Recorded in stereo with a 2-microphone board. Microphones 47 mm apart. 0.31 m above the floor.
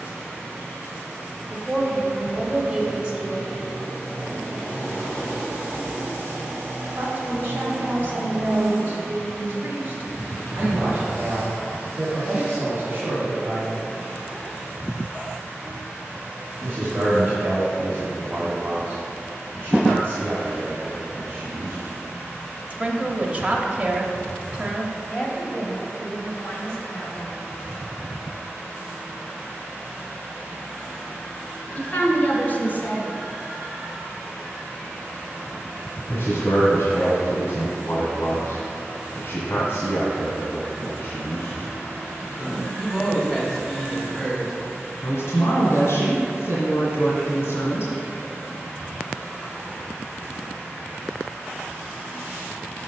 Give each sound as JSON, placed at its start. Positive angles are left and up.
{"t": 1.5, "sound": "a woman speaking", "side_deg": -25, "distance_m": 1.3}
{"t": 7.0, "sound": "a woman speaking", "side_deg": -45, "distance_m": 2.5}
{"t": 10.5, "sound": "a man speaking", "side_deg": -45, "distance_m": 1.9}
{"t": 16.6, "sound": "a man speaking", "side_deg": -40, "distance_m": 1.8}
{"t": 22.7, "sound": "a woman speaking", "side_deg": -30, "distance_m": 1.0}
{"t": 25.1, "sound": "a woman speaking", "side_deg": 20, "distance_m": 1.6}
{"t": 31.8, "sound": "a woman speaking", "side_deg": 35, "distance_m": 1.5}
{"t": 36.1, "sound": "a man speaking", "side_deg": 50, "distance_m": 2.0}
{"t": 42.8, "sound": "a man speaking", "side_deg": 0, "distance_m": 2.0}
{"t": 45.0, "sound": "a woman speaking", "side_deg": 55, "distance_m": 2.5}